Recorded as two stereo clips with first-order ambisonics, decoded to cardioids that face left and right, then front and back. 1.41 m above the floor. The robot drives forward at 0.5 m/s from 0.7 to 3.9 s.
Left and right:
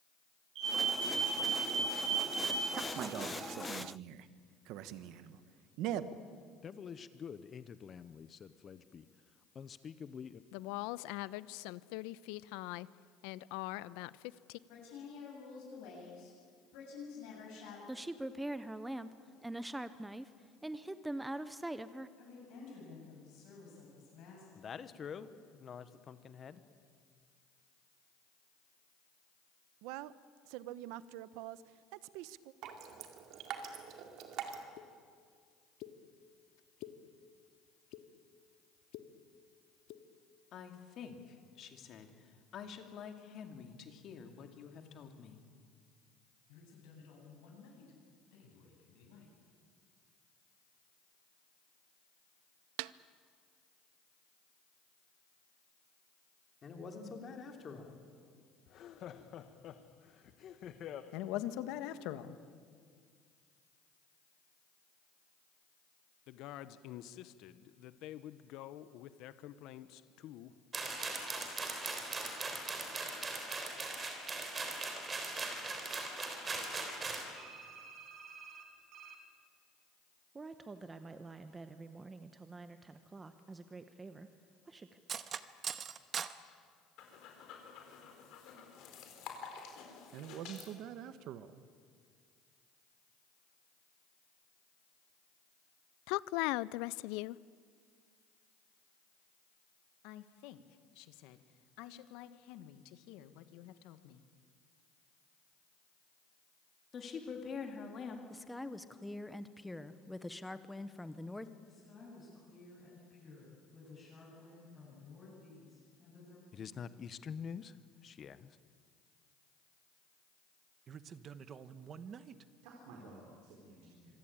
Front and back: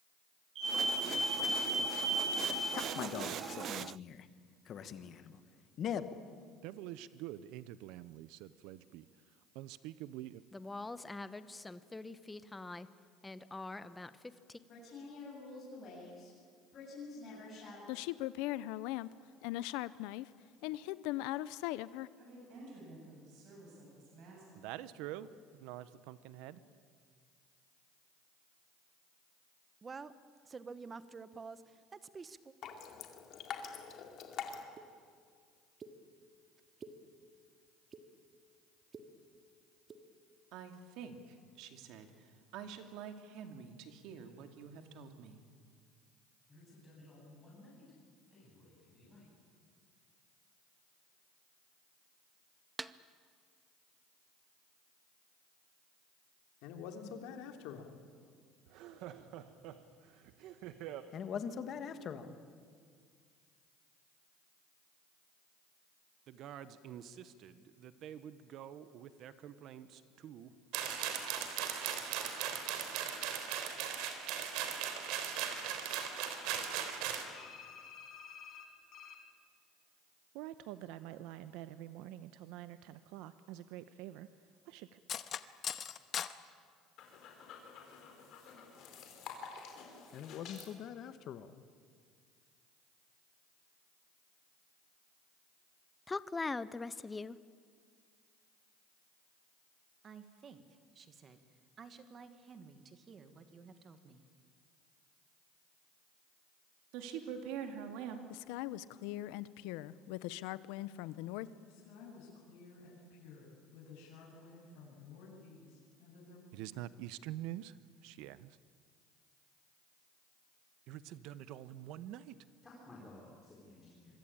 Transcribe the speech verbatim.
Tap my dog, said the engineer, caressing the animal. Neb! Devilish good, ain't it, Lamley, said Fledgeby, unspeakably... The walls average some thirty feet high and are about fifty... Britannia rules the waves. Britons never shall... So she prepared her lamp and a sharp knife and hid them out of sight of her... Having entered into the service of his master... That is true, acknowledged the Pumpkinhead. Well, said William after a pause, let's be squ... I think, she said, I should like Henry to hear what you have told me. Nerds have done it all in one night. They do anything they like. And it wasn't so bad after all. Yeah. And it wasn't so bad after all. The guards insisted that they would go with their complaints to... Were I told that I might lie in bed every morning until nine or ten o'clock as a great favor, I should... And it wasn't so bad after all. Talk loud, the rest of you. I think, she said, I should like Henry to hear what you have told me. So she prepared her lamp. The sky was clear and pure, with a sharp wind from the north. The sky was clear and pure, with a sharp wind from the northeast, and that there... It is not Eastern news? She asked. Spirits have done it all in one night. Tap my dog, said the engineer.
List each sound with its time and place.
0.6 s a fire alarm: 130° right, 7.5 m; by 2.6 s 135° right, 8.5 m
2.7 s a man speaking: 40° right, 1.7 m; by 6.2 s 60° right, 1.3 m
6.6 s a man speaking: 160° left, 0.7 m
10.5 s a woman speaking: 80° left, 0.8 m
14.7 s a woman speaking: 60° left, 9 m
17.9 s a woman speaking: 10° right, 0.7 m
22.2 s a woman speaking: 135° left, 8 m
24.6 s a man speaking: 160° left, 1.1 m
29.8 s a woman speaking: 105° right, 0.9 m
32.6 s dripping: 50° right, 2.5 m
34.8 s a pop: 115° left, 1.5 m
40.5 s a woman speaking: 145° left, 2.5 m
46.5 s a man speaking: 80° left, 9 m
52.8 s a snare drum: 100° right, 0.5 m
56.6 s a man speaking: 20° left, 3 m
58.7 s laughter: 145° left, 1.1 m
61.1 s a man speaking: 60° left, 1.5 m
66.3 s a man speaking: 130° left, 1.0 m
70.7 s a rattle: 160° right, 3.5 m
77.3 s typing on a keyboard: 45° right, 3.5 m
80.3 s a woman speaking: 160° right, 0.8 m
85.1 s cutlery clinking: 45° right, 0.8 m
87.0 s breathing: 45° left, 5 m
90.1 s a man speaking: 50° right, 1.0 m
96.1 s a woman speaking: 80° left, 0.6 m
100.0 s a woman speaking: 115° left, 1.7 m
106.9 s a woman speaking: 155° left, 2.5 m
108.3 s a woman speaking: straight ahead, 1.0 m
111.6 s a woman speaking: 25° left, 8.5 m
116.5 s a man speaking: 155° left, 0.8 m
120.9 s a man speaking: 145° right, 0.9 m
122.6 s a man speaking: 80° right, 4 m